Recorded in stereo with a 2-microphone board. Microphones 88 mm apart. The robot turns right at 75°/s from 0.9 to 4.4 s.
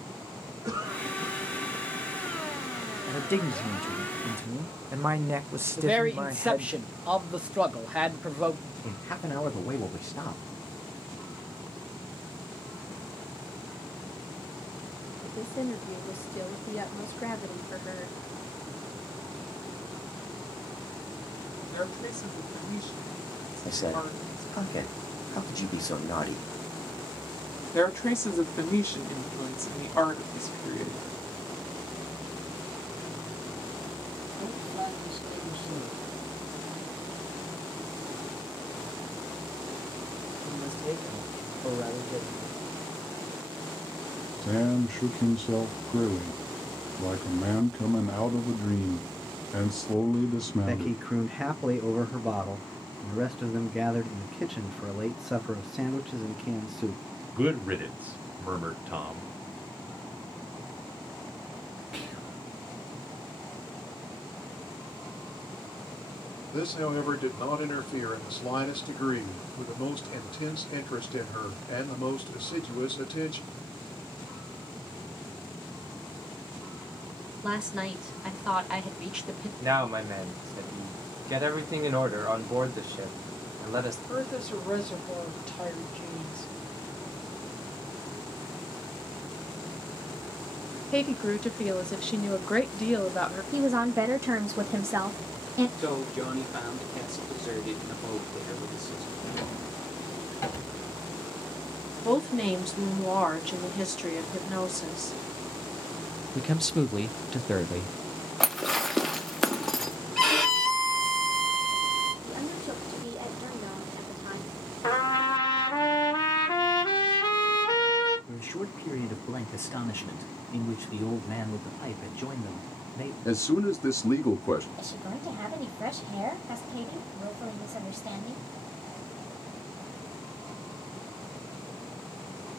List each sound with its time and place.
0.6 s a cough: 60° right, 0.9 m; by 1.9 s 15° left, 0.9 m
3.1 s a man speaking: 125° left, 0.6 m; by 6.7 s 135° right, 0.6 m
5.8 s a man speaking: 15° right (ahead or behind), 0.8 m
8.8 s a man speaking: 30° left (ahead or behind), 0.6 m
15.2 s a woman speaking: 25° left (ahead or behind), 0.6 m
21.7 s a woman speaking: 50° left (ahead or behind), 1.6 m
23.6 s a man speaking: 45° left (ahead or behind), 1.0 m
27.7 s a woman speaking: 30° left (ahead or behind), 1.0 m
34.4 s a man speaking: 65° right (ahead or behind), 2 m
40.4 s a man speaking: 25° right (ahead or behind), 0.7 m
44.4 s a man speaking: 5° left (ahead or behind), 0.8 m
50.7 s a man speaking: 5° right (ahead or behind), 0.5 m
57.3 s a man speaking: 20° right (ahead or behind), 0.8 m
61.9 s whispering: 5° right (ahead or behind), 1.0 m
66.5 s a man speaking: 65° left (ahead or behind), 1.7 m
77.4 s a woman speaking: 10° right (ahead or behind), 1.4 m
79.6 s a man speaking: 40° right (ahead or behind), 1.3 m
84.1 s a woman speaking: 10° left (ahead or behind), 1.5 m
90.9 s a woman speaking: 10° left (ahead or behind), 0.6 m
93.5 s a woman speaking: 30° right (ahead or behind), 0.6 m
95.8 s a man speaking: centre (ahead or behind), 1.5 m
99.2 s a drawer: 30° left (ahead or behind), 1.0 m
102.0 s a woman speaking: 5° left (ahead or behind), 1.2 m
106.3 s a man speaking: 5° left (ahead or behind), 0.5 m
108.4 s dishes clattering: centre (ahead or behind), 0.5 m
110.2 s a violin: 5° left (ahead or behind), 1.0 m
112.2 s a woman speaking: 45° right (ahead or behind), 1.4 m
114.8 s a trumpet: 50° left (ahead or behind), 1.3 m
118.3 s a man speaking: 30° left (ahead or behind), 1.1 m
123.2 s a man speaking: 30° left (ahead or behind), 0.8 m
124.8 s a woman speaking: 30° right (ahead or behind), 1.8 m